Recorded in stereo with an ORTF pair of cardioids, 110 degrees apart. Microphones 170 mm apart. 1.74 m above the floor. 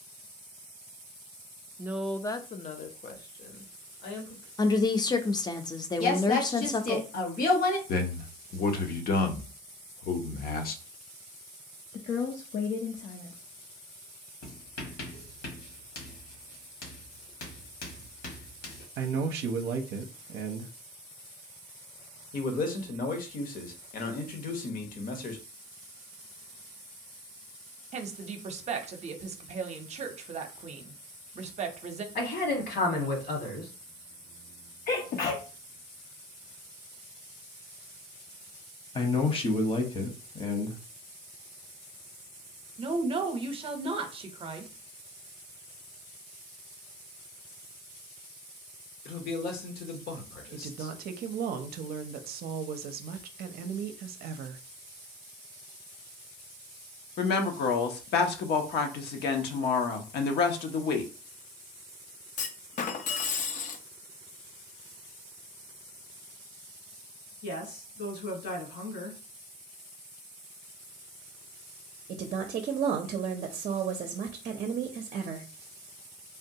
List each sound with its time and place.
1.8 s a woman speaking: 15° right, 0.5 m; by 4.5 s 75° left, 1.5 m
4.6 s a woman speaking: 25° left, 0.6 m
6.0 s a woman speaking: 55° left, 1.2 m
7.9 s a man speaking: 60° left, 0.8 m
11.9 s a woman speaking: 50° left, 0.6 m
14.4 s writing: 65° left, 1.5 m
19.0 s a man speaking: 70° right, 0.6 m
22.3 s a man speaking: 55° left, 0.9 m
27.9 s a woman speaking: 40° right, 0.7 m
32.1 s a man speaking: 70° left, 1.7 m
34.9 s a sneeze: 55° left, 0.6 m
39.0 s a man speaking: 30° left, 0.9 m
42.8 s a woman speaking: 30° right, 0.8 m
49.0 s a man speaking: 65° left, 1.0 m
50.5 s a woman speaking: 60° right, 0.6 m
57.2 s a woman speaking: 70° left, 0.8 m
62.4 s a clunk: 45° left, 0.5 m
67.4 s a woman speaking: 70° left, 1.9 m
72.1 s a woman speaking: 45° right, 0.6 m